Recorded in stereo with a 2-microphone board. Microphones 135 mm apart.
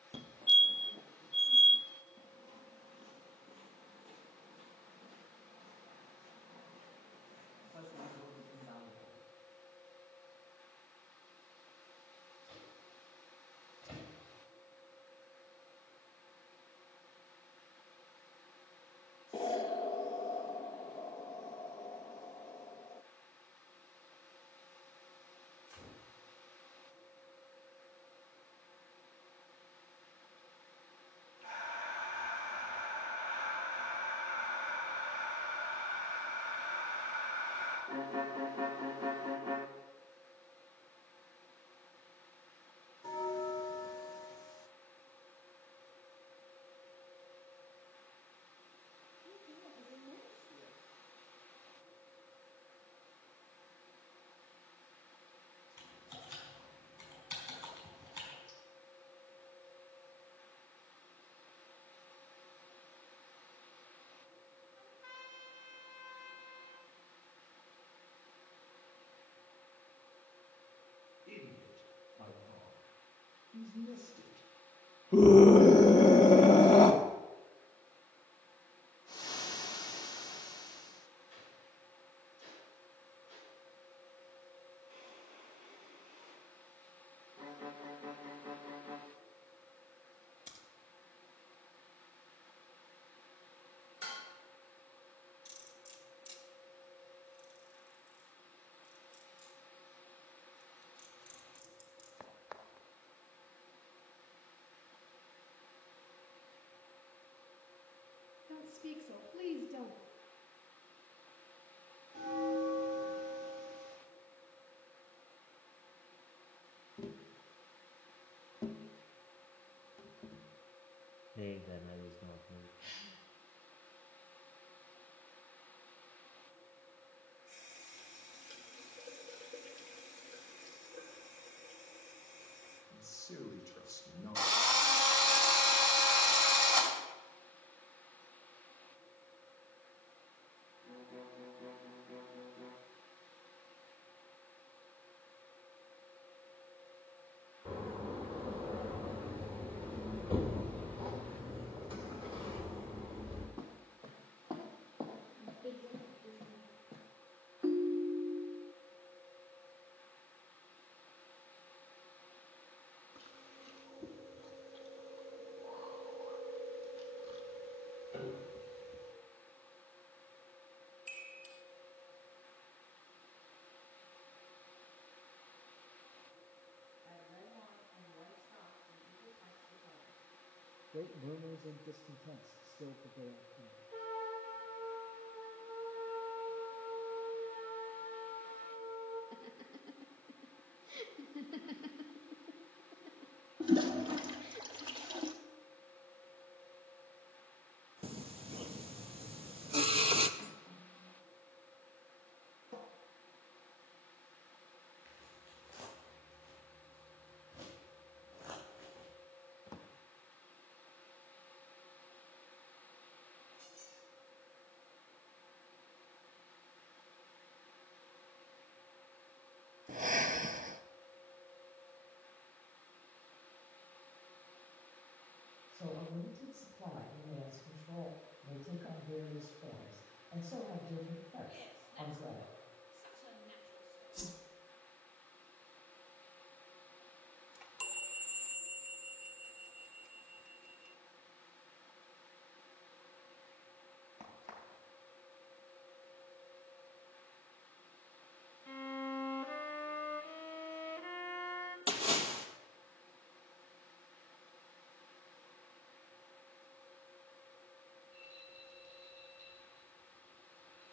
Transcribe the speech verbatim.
He's missed it. Don't speak so. Please don't. Hey, then I was not moved. Sincerely trust not. Great murmurs and discontents still prevail at home. So a limited supply enhanced control may take on various forms, and so have different effects yes, on Greta. Such a natural story.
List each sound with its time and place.
0.1 s a fire alarm: 45° right (ahead or behind), 1.1 m
2.2 s footsteps: 35° right (ahead or behind), 1.6 m; by 8.6 s 60° right (ahead or behind), 4.5 m
7.6 s a man speaking: 60° right (ahead or behind), 7 m
12.5 s a microwave: 35° right (ahead or behind), 6.5 m
19.3 s an explosion: 35° left (ahead or behind), 0.6 m
25.7 s a gunshot: 20° right (ahead or behind), 2.5 m
31.4 s breathing: 60° right (ahead or behind), 6 m
37.9 s a violin: 30° right (ahead or behind), 1.4 m
43.0 s a bell: 30° left (ahead or behind), 0.5 m
49.2 s a woman speaking: 55° right (ahead or behind), 2.5 m
55.8 s typing on a keyboard: 25° right (ahead or behind), 5 m
58.5 s a clink: 75° right (ahead or behind), 4 m
64.8 s a trumpet: 25° right (ahead or behind), 3 m
71.3 s a man speaking: 85° right, 3 m
75.1 s a scream: 35° left (ahead or behind), 1.4 m
79.1 s frying: 30° left (ahead or behind), 0.6 m
81.3 s a whoosh: 50° right (ahead or behind), 7 m
84.9 s a drawer: 65° right (ahead or behind), 3.5 m
87.4 s a violin: 30° right (ahead or behind), 1.3 m
90.5 s a crack: 65° right (ahead or behind), 1.8 m
94.0 s dishes clattering: 50° right (ahead or behind), 4 m
95.5 s cutlery clinking: 40° right (ahead or behind), 1.6 m
102.2 s a crack: centre (ahead or behind), 1.0 m
108.5 s a woman speaking: 80° right, 2.5 m
112.1 s a bell: 75° right (ahead or behind), 3 m
117.0 s tapping: 30° left (ahead or behind), 0.9 m
121.3 s a man speaking: 65° left (ahead or behind), 0.6 m
122.8 s a cough: 35° right (ahead or behind), 5.5 m
127.5 s a running tap: 75° right (ahead or behind), 3 m
132.9 s a man speaking: 20° left (ahead or behind), 1.5 m
134.3 s a drill: 30° right (ahead or behind), 2.5 m
140.8 s a violin: 20° right (ahead or behind), 5 m
147.7 s a door slam: 40° right (ahead or behind), 3 m
153.6 s footsteps: 20° right (ahead or behind), 3 m; by 157.0 s 55° right (ahead or behind), 3 m
157.6 s a ringtone: 20° right (ahead or behind), 0.6 m
163.2 s chewing: 50° right (ahead or behind), 1.3 m
168.1 s a piano: 50° right (ahead or behind), 4.5 m
171.1 s a chime: 70° right (ahead or behind), 1.0 m
177.0 s a woman speaking: 30° right (ahead or behind), 7.5 m
180.9 s a man speaking: 60° right (ahead or behind), 0.9 m
183.9 s a trumpet: 90° right, 4 m
189.3 s laughter: 35° right (ahead or behind), 1.5 m
193.6 s a toilet flushing: 35° right (ahead or behind), 1.0 m
198.0 s singing: 45° right (ahead or behind), 0.6 m
200.4 s cutlery clinking: 20° left (ahead or behind), 1.5 m
202.7 s a cupboard door: 80° right, 1.6 m
205.1 s footsteps: 25° right (ahead or behind), 7.5 m; by 209.1 s 20° right (ahead or behind), 9.5 m
209.7 s a drawer: 30° left (ahead or behind), 0.8 m
213.6 s a squeak: 50° right (ahead or behind), 7.5 m
219.9 s breathing: 75° right (ahead or behind), 0.5 m
225.7 s a woman speaking: 20° right (ahead or behind), 7 m
231.5 s a woman speaking: 85° right, 3.5 m
234.2 s a whoosh: 5° right (ahead or behind), 2 m
237.6 s a chime: 5° right (ahead or behind), 0.5 m
244.2 s a crack: 65° right (ahead or behind), 3 m
248.7 s a violin: 20° left (ahead or behind), 0.7 m
251.9 s a splash: 45° right (ahead or behind), 1.5 m
258.1 s a rattle: 65° right (ahead or behind), 4.5 m